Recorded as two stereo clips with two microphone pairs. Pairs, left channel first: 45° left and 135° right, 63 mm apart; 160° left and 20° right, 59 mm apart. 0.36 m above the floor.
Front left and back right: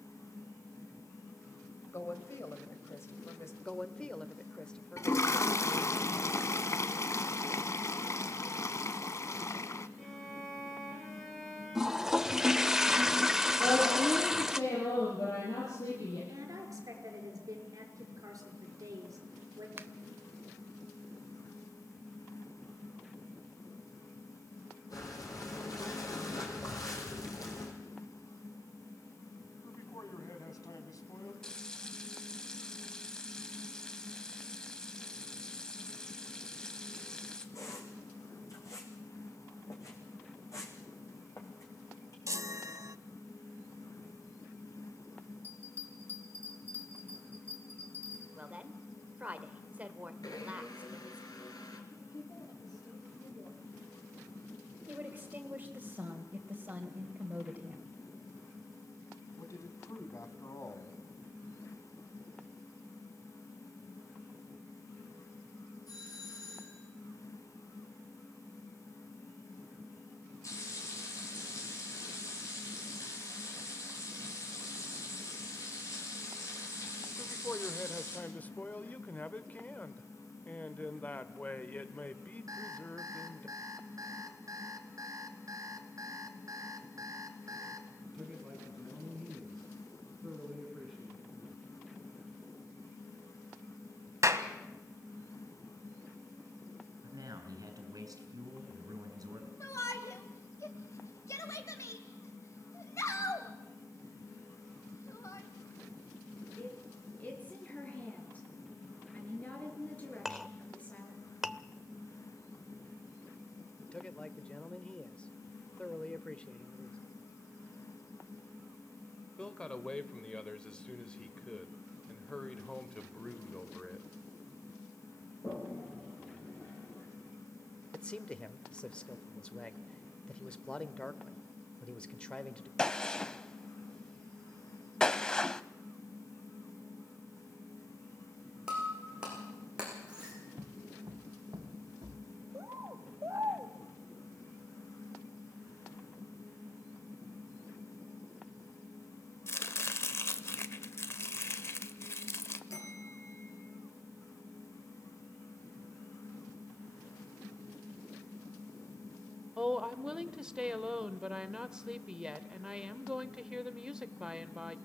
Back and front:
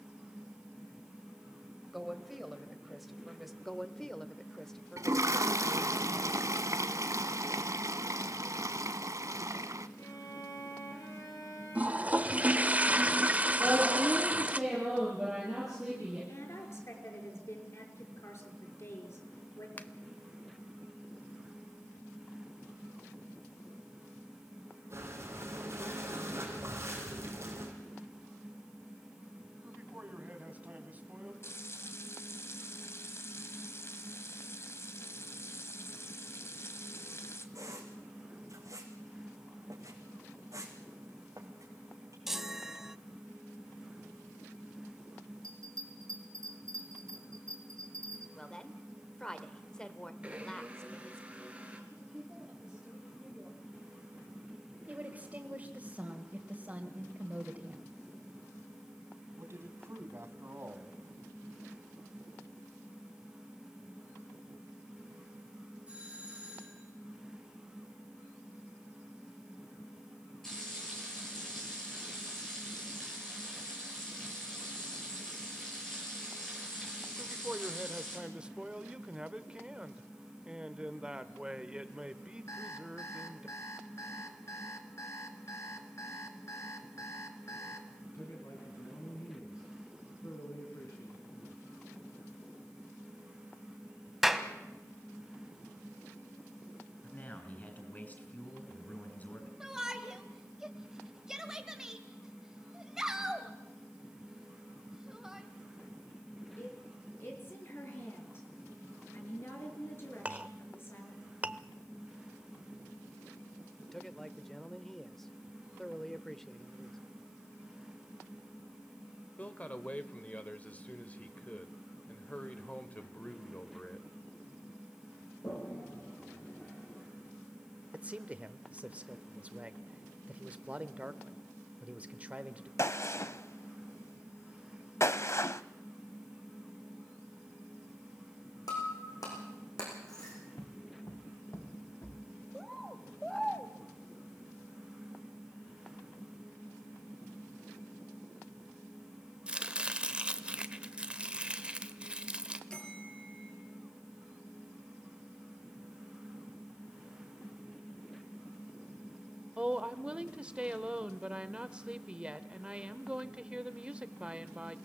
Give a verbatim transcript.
Go and feel of it, Christopher. Miss, go and feel of it, Christopher. Well, I need to stay alone, but I'm not sleepy yet. And I expect that it has been at Kit Carson for days. Wait. Before your head has time to spoil. Well then, Friday, said Wharton, relaxed. He would extinguish the sun if the sun incommoded him. What did it prove after all? Before your head has time to spoil, you can have it canned. And in that way, it may be preserved in... Look at like your own needs. Thoroughly appreciate it. Now he had to waste fuel and ruin his order. Who are you? Get, get away from me! No! Who are you? It, it's in her hand. And he nodded in the direction of the silent room. He took it like the gentleman he is, thoroughly appreciating the reason. Bill got away from the others as soon as he could and hurried home to brood over it. It seemed to him, said Skillfulness Wag, that he was plotting darkly, what he was contriving to do. Oh, I'm willing to stay alone, but I am not sleepy yet, and I am going to hear the music by and by.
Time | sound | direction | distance
1.9 | a woman speaking | 65° left | 2 m
3.6 | a woman speaking | 95° left | 0.8 m
5.0 | a toilet flushing | 5° left | 0.9 m
10.0 | a violin | 130° left | 6 m
11.8 | a toilet flushing | 65° right | 0.7 m
13.6 | a woman speaking | 65° left | 9.5 m
16.3 | a woman speaking | 165° right | 5.5 m
19.8 | a finger snap | 160° right | 0.8 m
24.9 | breathing | 20° left | 5 m
29.6 | a man speaking | 40° left | 2.5 m
31.4 | frying | 120° left | 1.3 m
37.5 | a squeak | 5° left | 4 m
42.3 | a chime | 105° right | 0.5 m
45.4 | a bell | 15° right | 4.5 m
48.4 | a woman speaking | 145° right | 1.4 m
50.2 | a blender | 45° left | 3 m
51.9 | a woman speaking | 55° left | 7 m
54.9 | a woman speaking | 75° right | 1.9 m
59.4 | a man speaking | 20° left | 2.5 m
65.9 | a doorbell | 50° left | 7.5 m
70.4 | frying | 75° left | 9 m
77.2 | a man speaking | 30° left | 1.0 m
82.5 | an alarm clock | 165° right | 2 m
88.0 | a man speaking | 135° left | 3.5 m
94.2 | a clap | 110° right | 1.7 m
97.0 | a man speaking | 140° right | 3.5 m
99.6 | a shout | 55° left | 2.5 m
106.6 | a woman speaking | 110° left | 5.5 m
110.2 | a clink | 60° right | 0.6 m
113.8 | a man speaking | 85° left | 0.8 m
119.4 | a man speaking | 110° left | 1.4 m
125.4 | a toilet flushing | 105° left | 8.5 m
127.9 | a man speaking | 10° right | 0.8 m
132.8 | a gunshot | 125° left | 0.6 m
138.7 | breaking glass | 150° left | 7 m
140.6 | footsteps | straight behind | 4 m
142.5 | a bird | 115° right | 2 m
149.5 | chopping | 40° left | 0.8 m
152.7 | a bell | 80° left | 4 m
159.6 | a woman speaking | 75° right | 1.0 m